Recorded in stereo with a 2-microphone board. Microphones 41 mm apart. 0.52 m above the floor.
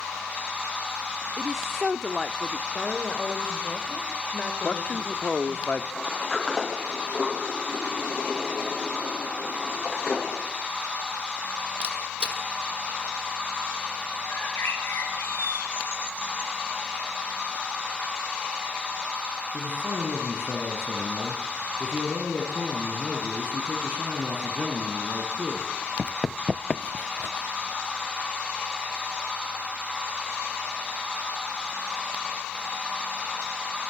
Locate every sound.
1.4 s a woman speaking: 10° right (ahead or behind), 0.8 m
2.7 s a woman speaking: 20° left (ahead or behind), 2.5 m
4.6 s a man speaking: 30° left (ahead or behind), 1.0 m
6.0 s a sliding door: centre (ahead or behind), 10 m
11.8 s a camera shutter: 25° right (ahead or behind), 3.5 m
14.3 s a bird: 70° left (ahead or behind), 4.5 m
19.5 s a man speaking: 50° right (ahead or behind), 6 m
26.0 s running footsteps: 35° right (ahead or behind), 0.7 m; by 27.5 s 65° left (ahead or behind), 1.2 m